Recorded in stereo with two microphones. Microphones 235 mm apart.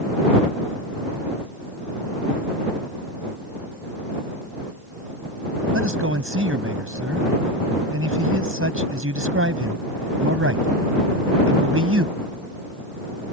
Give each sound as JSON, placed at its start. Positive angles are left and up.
{"t": 5.7, "sound": "a man speaking", "side_deg": -70}